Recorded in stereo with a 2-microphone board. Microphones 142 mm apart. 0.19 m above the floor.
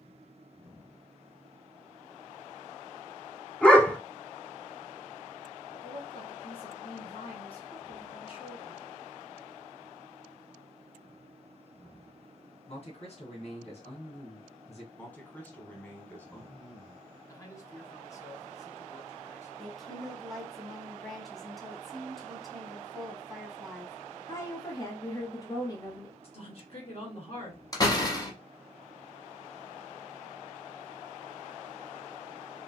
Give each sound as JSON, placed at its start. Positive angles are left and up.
{"t": 3.6, "sound": "a dog barking", "side_deg": 10, "distance_m": 0.7}
{"t": 5.7, "sound": "a woman speaking", "side_deg": 40, "distance_m": 2.0}
{"t": 12.7, "sound": "a man speaking", "side_deg": 50, "distance_m": 2.0}
{"t": 14.9, "sound": "a man speaking", "side_deg": 10, "distance_m": 1.1}
{"t": 17.3, "sound": "a man speaking", "side_deg": 20, "distance_m": 1.2}
{"t": 19.6, "sound": "a woman speaking", "side_deg": 0, "distance_m": 1.2}
{"t": 24.3, "sound": "a woman speaking", "side_deg": 25, "distance_m": 1.1}
{"t": 26.2, "sound": "a woman speaking", "side_deg": 45, "distance_m": 1.9}
{"t": 27.7, "sound": "a door slam", "side_deg": 25, "distance_m": 1.0}